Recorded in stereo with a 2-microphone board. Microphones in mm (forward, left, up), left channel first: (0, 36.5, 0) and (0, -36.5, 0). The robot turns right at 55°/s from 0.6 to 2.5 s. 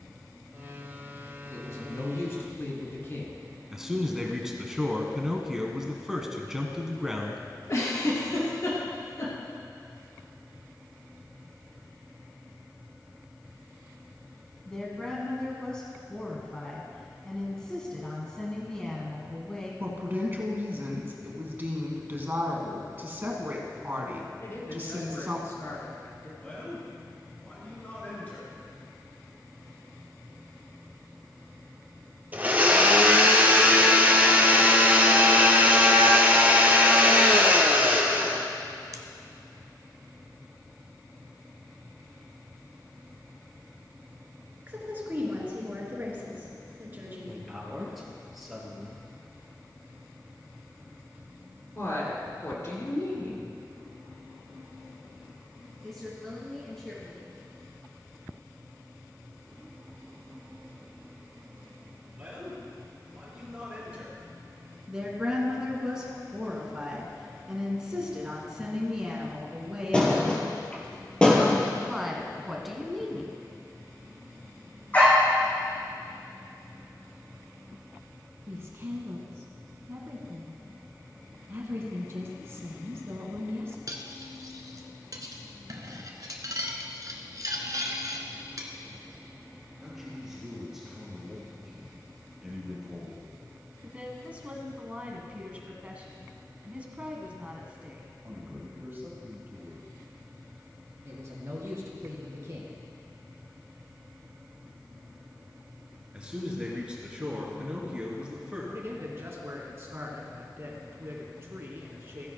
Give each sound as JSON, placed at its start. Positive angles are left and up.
{"t": 1.5, "sound": "a man speaking", "azimuth_deg": 65, "distance_m": 2.0}
{"t": 3.7, "sound": "a man speaking", "side_deg": -5, "distance_m": 1.2}
{"t": 7.7, "sound": "a giggle", "side_deg": 45, "distance_m": 2.5}
{"t": 14.7, "sound": "a woman speaking", "side_deg": 10, "distance_m": 1.2}
{"t": 19.8, "sound": "a woman speaking", "side_deg": -30, "distance_m": 1.4}
{"t": 24.4, "sound": "a man speaking", "side_deg": 40, "distance_m": 2.5}
{"t": 26.4, "sound": "a man speaking", "side_deg": 25, "distance_m": 2.5}
{"t": 32.3, "sound": "a blender", "side_deg": -25, "distance_m": 1.2}
{"t": 38.9, "sound": "scissors", "side_deg": -50, "distance_m": 0.8}
{"t": 44.7, "sound": "a woman speaking", "side_deg": -25, "distance_m": 2.5}
{"t": 47.3, "sound": "a man speaking", "side_deg": 0, "distance_m": 2.5}
{"t": 51.8, "sound": "a woman speaking", "side_deg": 40, "distance_m": 3.0}
{"t": 55.8, "sound": "a woman speaking", "side_deg": 5, "distance_m": 1.9}
{"t": 62.2, "sound": "a man speaking", "side_deg": -20, "distance_m": 3.5}
{"t": 64.9, "sound": "a woman speaking", "side_deg": -10, "distance_m": 1.9}
{"t": 69.9, "sound": "a thud", "side_deg": 15, "distance_m": 2.0}
{"t": 71.9, "sound": "a woman speaking", "side_deg": 0, "distance_m": 1.2}
{"t": 74.9, "sound": "a dog barking", "side_deg": 25, "distance_m": 2.5}
{"t": 78.5, "sound": "a woman speaking", "side_deg": -35, "distance_m": 1.5}
{"t": 83.9, "sound": "cutlery clinking", "side_deg": -55, "distance_m": 1.0}
{"t": 89.8, "sound": "a man speaking", "side_deg": -5, "distance_m": 3.5}
{"t": 93.8, "sound": "a woman speaking", "side_deg": -20, "distance_m": 1.2}
{"t": 98.2, "sound": "a man speaking", "side_deg": -30, "distance_m": 3.5}
{"t": 101.0, "sound": "a man speaking", "side_deg": -40, "distance_m": 2.5}
{"t": 106.1, "sound": "a man speaking", "side_deg": -15, "distance_m": 2.5}
{"t": 108.7, "sound": "a man speaking", "side_deg": -35, "distance_m": 1.8}